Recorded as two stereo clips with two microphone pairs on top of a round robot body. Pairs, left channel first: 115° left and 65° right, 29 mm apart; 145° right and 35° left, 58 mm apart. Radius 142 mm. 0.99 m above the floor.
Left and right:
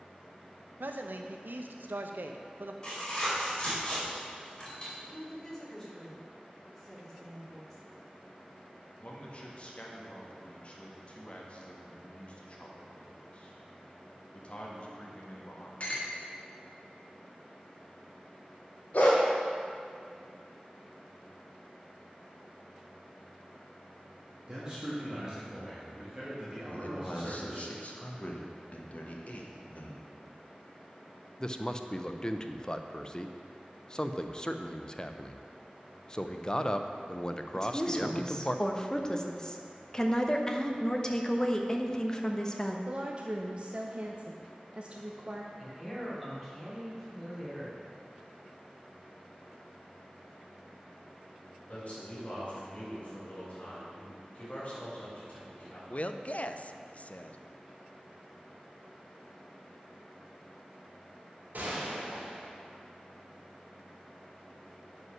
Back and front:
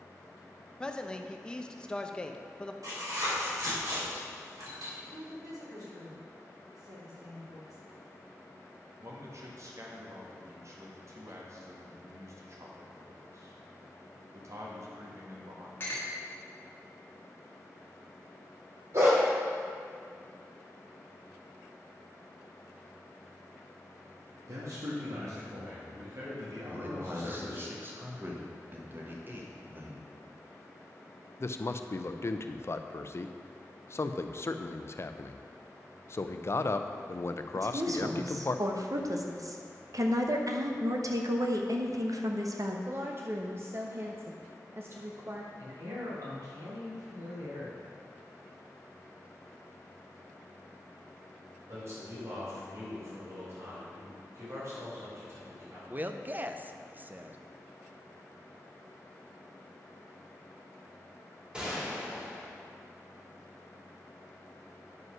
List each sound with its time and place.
0.8 s a man speaking: 70° right, 0.6 m
2.8 s tearing paper: 50° left, 3.5 m
5.1 s a woman speaking: 35° left, 3 m
9.0 s a man speaking: 65° left, 1.8 m
15.8 s a clink: 160° left, 1.6 m
18.9 s a dog barking: 80° left, 1.8 m
24.5 s a man speaking: 5° left, 2 m
26.7 s a man speaking: 85° left, 1.7 m
31.4 s a man speaking: 175° left, 0.6 m
37.5 s a woman speaking: 50° left, 1.1 m
42.9 s a woman speaking: 10° right, 0.8 m
45.6 s a man speaking: 30° left, 3.5 m
51.7 s a man speaking: 65° left, 4 m
55.9 s a man speaking: 85° left, 0.7 m
61.5 s a gunshot: 40° right, 2.5 m